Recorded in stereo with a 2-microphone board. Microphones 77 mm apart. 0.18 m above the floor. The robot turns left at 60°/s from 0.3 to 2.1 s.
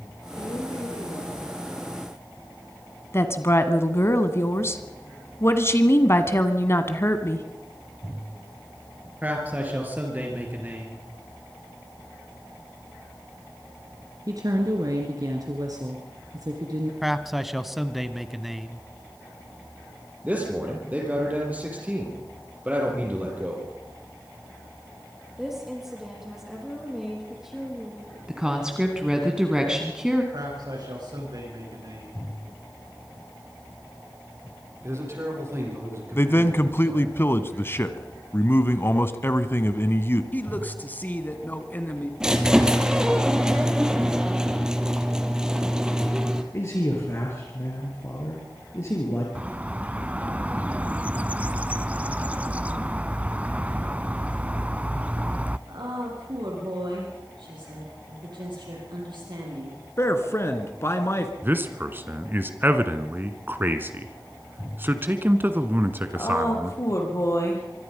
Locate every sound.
0.4 s a woman speaking: 145° left, 5 m; by 1.9 s 55° left, 5 m
3.1 s a woman speaking: 35° left (ahead or behind), 1.6 m
9.2 s a man speaking: 25° right (ahead or behind), 4.5 m
14.3 s a woman speaking: 50° right (ahead or behind), 2.5 m
17.0 s a man speaking: centre (ahead or behind), 1.1 m
20.2 s a man speaking: 20° right (ahead or behind), 6 m
25.4 s a woman speaking: 5° right (ahead or behind), 8.5 m
28.3 s a woman speaking: 10° right (ahead or behind), 2.0 m
30.3 s a man speaking: 70° right (ahead or behind), 10 m
34.8 s a man speaking: 40° right (ahead or behind), 8.5 m
36.1 s a man speaking: 30° left (ahead or behind), 1.3 m
40.3 s a man speaking: 25° left (ahead or behind), 1.7 m
42.2 s a squeak: 10° right (ahead or behind), 1.8 m
46.5 s a man speaking: 35° left (ahead or behind), 4 m
49.4 s a bird: 20° right (ahead or behind), 0.5 m
55.7 s a woman speaking: 80° right, 6 m
60.0 s a man speaking: 35° left (ahead or behind), 2 m
61.4 s a man speaking: 25° right (ahead or behind), 1.7 m
66.1 s a woman speaking: 45° left (ahead or behind), 6 m